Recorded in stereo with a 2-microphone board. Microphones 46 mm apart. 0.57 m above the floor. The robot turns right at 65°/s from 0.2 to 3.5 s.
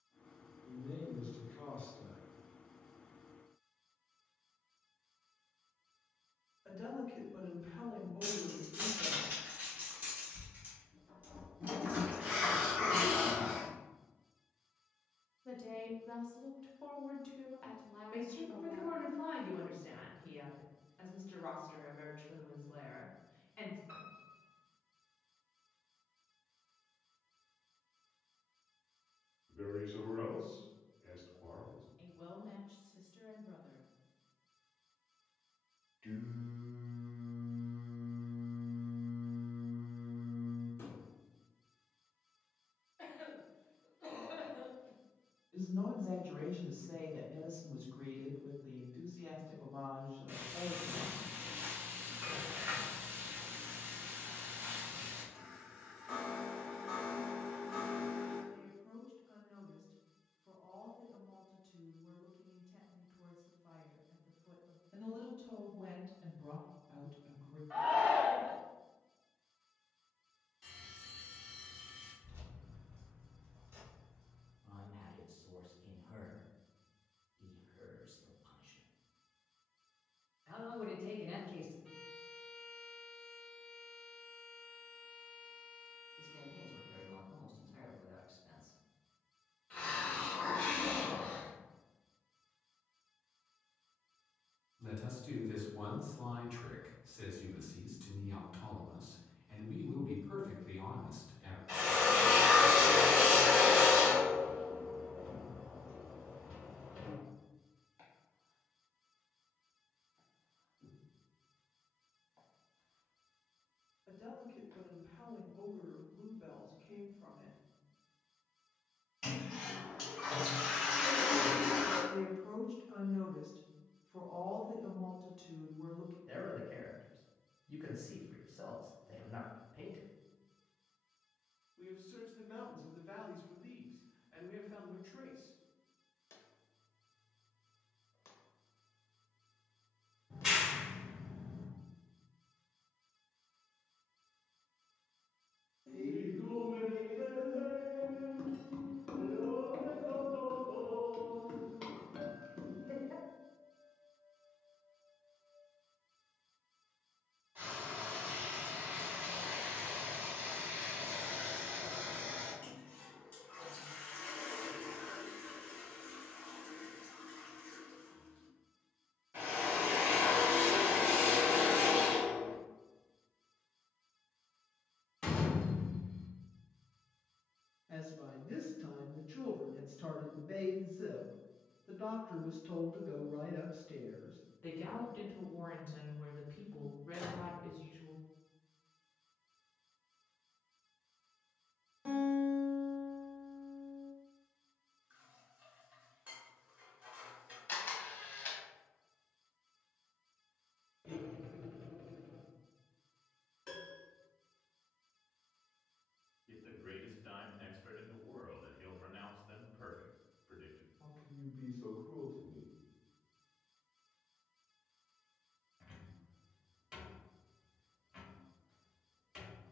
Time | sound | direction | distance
0.6 | a man speaking | 5° left (ahead or behind) | 0.8 m
6.7 | a woman speaking | 15° right (ahead or behind) | 1.5 m
8.2 | keys jangling | 40° right (ahead or behind) | 1.0 m
12.2 | a hiss | 10° right (ahead or behind) | 1.3 m
15.4 | a woman speaking | 15° left (ahead or behind) | 0.7 m
18.1 | a woman speaking | 35° left (ahead or behind) | 0.9 m
23.9 | a piano | 45° right (ahead or behind) | 1.7 m
29.5 | a man speaking | 5° left (ahead or behind) | 1.4 m
32.0 | a woman speaking | centre (ahead or behind) | 0.9 m
36.0 | singing | 45° right (ahead or behind) | 1.2 m
40.8 | a thud | 60° left (ahead or behind) | 0.8 m
43.0 | a cough | 35° left (ahead or behind) | 0.9 m
45.5 | a woman speaking | 35° right (ahead or behind) | 1.4 m
50.3 | frying | 50° right (ahead or behind) | 0.6 m
55.3 | a chime | 5° right (ahead or behind) | 1.2 m
58.5 | a woman speaking | centre (ahead or behind) | 0.6 m
64.9 | a woman speaking | 25° right (ahead or behind) | 0.8 m
67.7 | a shout | 20° right (ahead or behind) | 0.8 m
70.6 | a bell | centre (ahead or behind) | 0.9 m
72.2 | keys jangling | 75° right (ahead or behind) | 1.3 m
74.6 | a man speaking | 5° right (ahead or behind) | 1.6 m
80.5 | a man speaking | 45° right (ahead or behind) | 0.8 m
81.8 | a violin | 10° left (ahead or behind) | 0.6 m
86.2 | a man speaking | 20° right (ahead or behind) | 1.4 m
89.7 | a hiss | 20° left (ahead or behind) | 0.7 m
94.8 | a man speaking | 15° right (ahead or behind) | 1.7 m
101.7 | a drill | 10° right (ahead or behind) | 1.5 m
108.0 | chopping | 75° right (ahead or behind) | 1.1 m
114.1 | a woman speaking | centre (ahead or behind) | 1.7 m
119.2 | a toilet flushing | 10° right (ahead or behind) | 1.7 m
122.1 | a woman speaking | 10° right (ahead or behind) | 0.7 m
126.3 | a man speaking | 10° right (ahead or behind) | 1.0 m
131.8 | a man speaking | 30° left (ahead or behind) | 1.2 m
136.3 | a drawer | 75° left (ahead or behind) | 0.5 m
140.3 | a clap | 15° right (ahead or behind) | 0.8 m
145.9 | laughter | 10° left (ahead or behind) | 0.7 m
152.2 | a clink | 5° right (ahead or behind) | 0.6 m
157.6 | frying | 50° right (ahead or behind) | 1.0 m
162.6 | a toilet flushing | 30° left (ahead or behind) | 1.2 m
169.3 | a drill | 45° right (ahead or behind) | 0.8 m
175.2 | a door slam | 15° left (ahead or behind) | 0.6 m
177.9 | a woman speaking | 10° right (ahead or behind) | 0.7 m
184.6 | a woman speaking | 50° left (ahead or behind) | 1.2 m
187.1 | a microwave | 15° left (ahead or behind) | 0.7 m
192.1 | a guitar | 35° right (ahead or behind) | 0.8 m
195.1 | dishes clattering | 30° right (ahead or behind) | 0.8 m
197.7 | a camera shutter | 45° left (ahead or behind) | 0.6 m
201.0 | cutlery clinking | 35° right (ahead or behind) | 1.1 m
203.7 | a piano | 10° left (ahead or behind) | 1.1 m
206.5 | a man speaking | 5° left (ahead or behind) | 1.5 m
211.0 | a man speaking | 15° right (ahead or behind) | 1.2 m
215.8 | a cupboard door | 20° right (ahead or behind) | 0.9 m